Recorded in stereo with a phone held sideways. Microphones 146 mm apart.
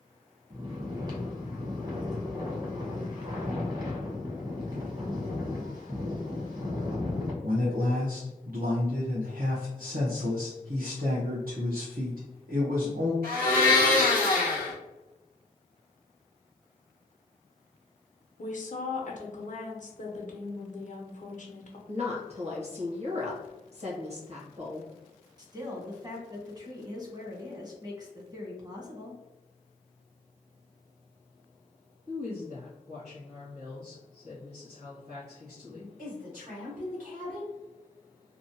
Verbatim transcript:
When at last, blinded and half senseless, he staggered to his feet, it was only... We saw at a glance that the doom of the unfortunate... Not till I've seen Europe, said Miss Stackpole. Still, the fact that the tree is where it is makes the theory plausible. Who is that watching our mills? Said Missus Halifax hastily. Is the tramp in the cabin?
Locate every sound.
0.5 s snoring: 30° right (ahead or behind), 0.8 m
7.4 s a man speaking: 80° right, 0.6 m
13.2 s a blender: 80° right, 1.3 m
18.4 s a woman speaking: 60° left (ahead or behind), 0.6 m
21.9 s a woman speaking: 50° right (ahead or behind), 0.8 m
25.4 s a woman speaking: 25° right (ahead or behind), 0.8 m
32.1 s a woman speaking: 55° right (ahead or behind), 0.9 m
36.0 s a woman speaking: 75° right (ahead or behind), 1.5 m